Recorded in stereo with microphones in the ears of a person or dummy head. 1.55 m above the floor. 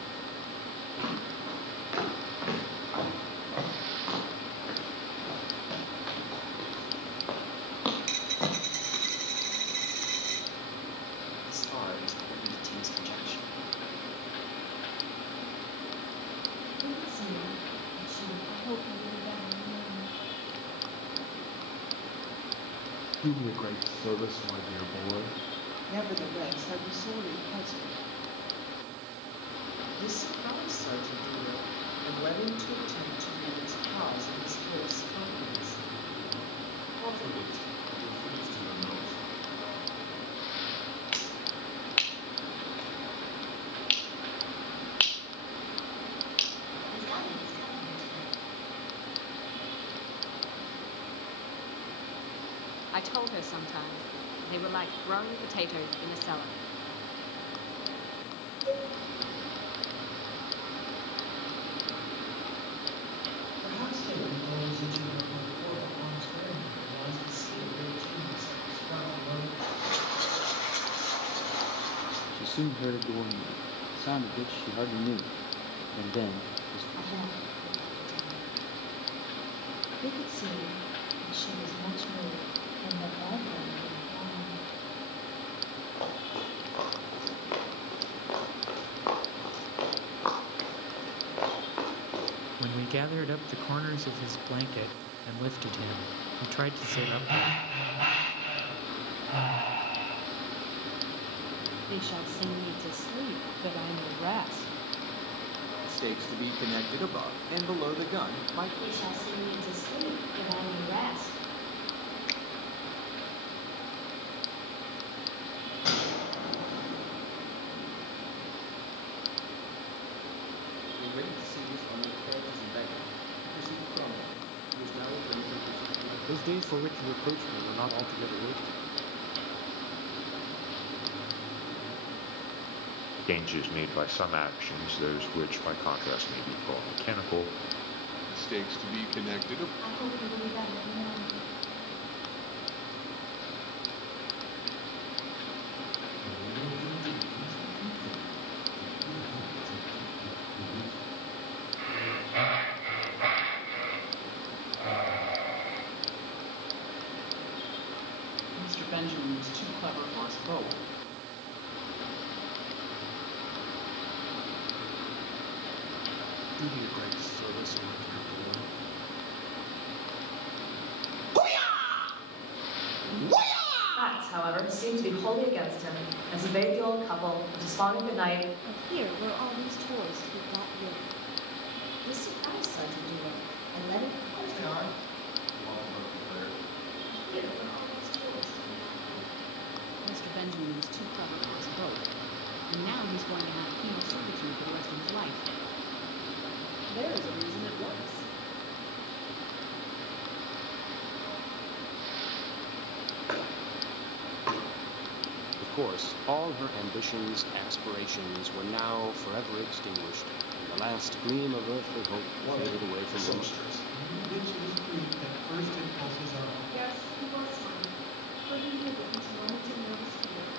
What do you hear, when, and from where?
1.0 s footsteps: 20° right (ahead or behind), 6.5 m; by 9.0 s 25° left (ahead or behind), 3 m
8.0 s a dropped coin: 50° right (ahead or behind), 1.4 m
11.5 s a man speaking: 40° left (ahead or behind), 2.5 m
16.8 s a woman speaking: 40° right (ahead or behind), 3 m
18.5 s a woman speaking: 30° left (ahead or behind), 2.0 m
23.2 s a man speaking: 25° left (ahead or behind), 0.8 m
25.9 s a woman speaking: 15° right (ahead or behind), 2.5 m
30.0 s a woman speaking: 70° left (ahead or behind), 2.5 m
37.0 s a man speaking: 5° right (ahead or behind), 5.5 m
41.1 s a finger snap: 10° left (ahead or behind), 0.9 m
46.8 s a woman speaking: 45° right (ahead or behind), 7.5 m
52.9 s a woman speaking: 75° left (ahead or behind), 1.0 m
58.6 s a cowbell: 20° right (ahead or behind), 7 m
63.6 s a woman speaking: 45° right (ahead or behind), 8.5 m
69.6 s crushing: 35° left (ahead or behind), 9.5 m
72.3 s a man speaking: 35° left (ahead or behind), 0.7 m
76.9 s a woman speaking: 60° right (ahead or behind), 3.5 m
80.0 s a woman speaking: 30° left (ahead or behind), 3 m
86.0 s running footsteps: 45° left (ahead or behind), 5 m; by 92.3 s 5° left (ahead or behind), 6 m
92.6 s a man speaking: 80° right, 0.7 m
96.8 s breathing: 35° right (ahead or behind), 6.5 m
101.9 s a woman speaking: 25° right (ahead or behind), 1.0 m
105.8 s a man speaking: 25° right (ahead or behind), 1.1 m
108.8 s a woman speaking: 35° right (ahead or behind), 5 m
112.3 s a finger snap: 65° left (ahead or behind), 0.8 m
115.8 s a gunshot: 70° left (ahead or behind), 3 m
121.0 s a man speaking: 60° right (ahead or behind), 1.5 m
126.3 s a man speaking: 50° right (ahead or behind), 0.6 m
133.3 s a man speaking: 45° left (ahead or behind), 0.8 m
138.3 s a man speaking: 5° right (ahead or behind), 1.3 m
139.8 s a woman speaking: 15° left (ahead or behind), 7.5 m
146.2 s a man speaking: 75° left (ahead or behind), 6 m
151.8 s breathing: 70° right (ahead or behind), 3 m
158.6 s a woman speaking: 40° right (ahead or behind), 2 m
166.6 s a man speaking: 70° right (ahead or behind), 0.8 m
171.3 s a shout: 55° right (ahead or behind), 0.7 m
174.0 s a woman speaking: 5° right (ahead or behind), 6 m
178.7 s a woman speaking: 40° right (ahead or behind), 1.6 m
182.1 s a woman speaking: 85° right, 2.5 m
184.2 s a man speaking: 20° left (ahead or behind), 8.5 m
187.0 s a woman speaking: 55° right (ahead or behind), 5 m
190.0 s a woman speaking: 75° right (ahead or behind), 0.9 m
196.9 s a woman speaking: 20° right (ahead or behind), 2.5 m
203.3 s chopping: 15° right (ahead or behind), 5 m
205.6 s a man speaking: 25° right (ahead or behind), 0.6 m
212.4 s a man speaking: 80° left, 2.5 m
213.9 s a man speaking: 10° right (ahead or behind), 4 m
216.7 s a woman speaking: 40° right (ahead or behind), 2 m